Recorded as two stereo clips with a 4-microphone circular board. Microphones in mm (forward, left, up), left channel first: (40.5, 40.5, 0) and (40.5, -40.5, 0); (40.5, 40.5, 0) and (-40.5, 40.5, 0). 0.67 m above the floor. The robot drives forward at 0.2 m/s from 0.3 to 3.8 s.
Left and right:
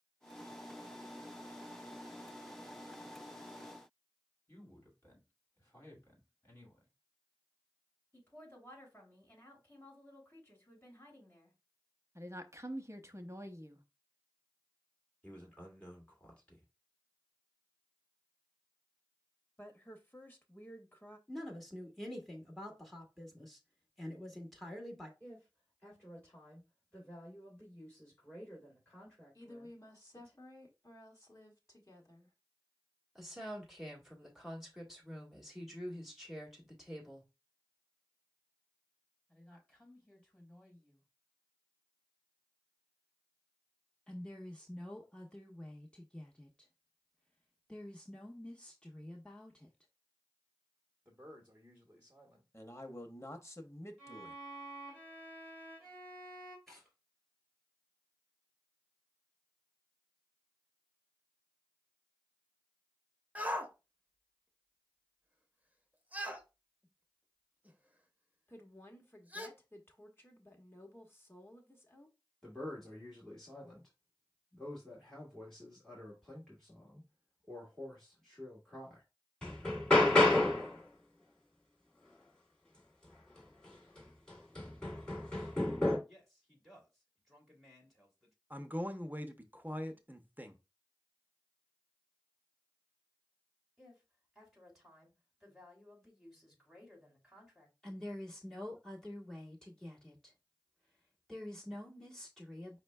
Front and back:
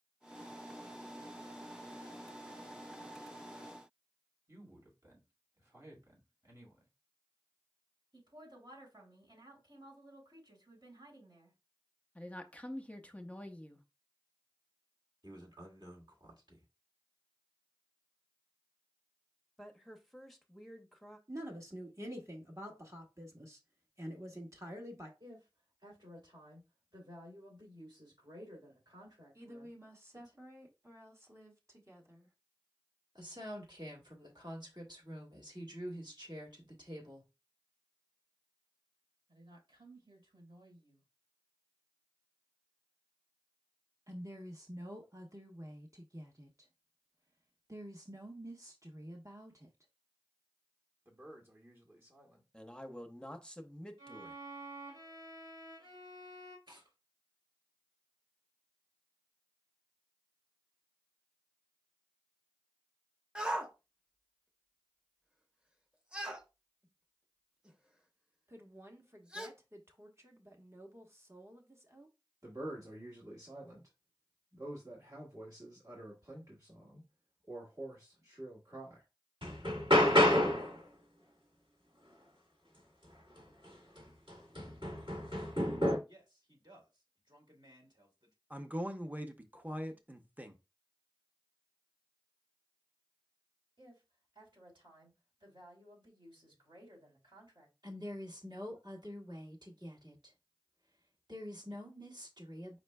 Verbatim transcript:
You would have been, if I had been, anyway. He poured the water from me, and out came all the little creatures who had been hiding there. I did not come here to annoy you. He was an unknown quantity. But her first weird cry... None of us knew anything about the hop business, and it was entirely by... If, after a time, the value of the use is greater than the contract... Either we must separate or else live together. A sound came from the conscript's room as he drew his chair to the table. I did not come here to annoy you. And there is no other way to get it. There is no mystery about it. The birds are usually silent. And I will not submit to it. Ah! Ah! Could one forget the tortured but noble soul of this oak? The birds are usually silent. Those that have voices utter a plaintive song, or hoarse, shrill cry. Yes, he does. A drunken man tells the... I'm going away to be quiet and think. If, after a time, the value of the use is greater than the contract... And there is no other way to get it. There is no mystery of...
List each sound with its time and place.
4.5 s a man speaking: 145° left, 2.0 m
8.1 s a woman speaking: 155° left, 2.5 m
12.2 s a woman speaking: 65° right, 0.6 m
15.2 s a man speaking: 160° left, 2.0 m
19.6 s a woman speaking: 90° left, 0.8 m
21.3 s a woman speaking: 175° left, 1.3 m
25.2 s a woman speaking: 165° left, 2.5 m
29.4 s a woman speaking: 130° left, 1.6 m
33.1 s a woman speaking: 175° right, 1.6 m
39.3 s a woman speaking: 170° left, 3.5 m
44.1 s a woman speaking: 165° left, 0.6 m
51.0 s a man speaking: 150° right, 1.1 m
52.5 s a man speaking: 70° left, 0.7 m
54.0 s a violin: 175° left, 2.5 m
56.7 s tearing paper: 175° left, 1.8 m
63.4 s a shout: 120° right, 0.8 m
68.5 s a woman speaking: 140° left, 1.1 m
72.4 s a man speaking: 175° left, 1.5 m
79.4 s hammering: 170° left, 1.8 m
86.1 s a man speaking: straight behind, 2 m
88.5 s a man speaking: 135° right, 0.5 m
93.8 s a woman speaking: straight behind, 2.5 m
97.8 s a woman speaking: 170° left, 1.8 m